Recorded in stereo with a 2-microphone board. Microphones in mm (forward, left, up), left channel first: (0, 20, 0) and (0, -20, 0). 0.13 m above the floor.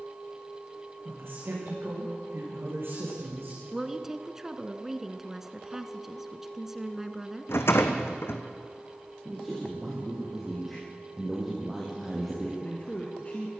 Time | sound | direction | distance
1.1 | a man speaking | 60° right (ahead or behind) | 9 m
3.7 | a woman speaking | 10° right (ahead or behind) | 1.2 m
7.5 | a rattle | 75° left (ahead or behind) | 1.7 m
9.2 | a man speaking | centre (ahead or behind) | 5 m
12.6 | a man speaking | 30° left (ahead or behind) | 2.5 m